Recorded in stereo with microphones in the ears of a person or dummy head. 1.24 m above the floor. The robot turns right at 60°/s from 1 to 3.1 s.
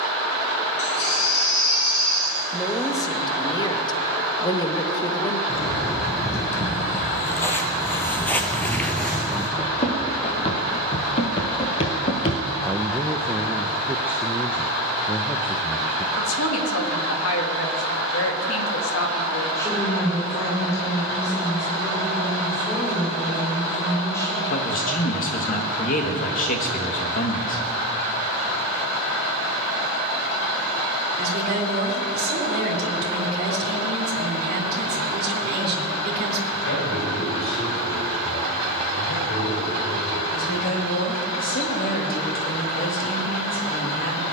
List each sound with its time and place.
0.8 s a baby crying: 40° left, 5.5 m; by 2.4 s 125° left, 5.5 m
2.5 s a woman speaking: 10° right, 1.2 m; by 5.4 s 25° left, 1.2 m
5.5 s footsteps: 15° left (ahead or behind), 3.5 m; by 9.5 s centre (ahead or behind), 1.2 m
9.6 s running footsteps: 35° left (ahead or behind), 3 m; by 12.4 s 30° left (ahead or behind), 1.4 m
12.7 s a man speaking: 10° right (ahead or behind), 0.6 m
16.1 s a woman speaking: 80° left, 2 m
19.6 s a woman speaking: 20° left (ahead or behind), 5.5 m
24.5 s a man speaking: 50° left (ahead or behind), 1.8 m
31.2 s a woman speaking: 55° right (ahead or behind), 3 m
36.5 s a man speaking: 65° left (ahead or behind), 6.5 m
40.3 s a woman speaking: 50° left (ahead or behind), 2.5 m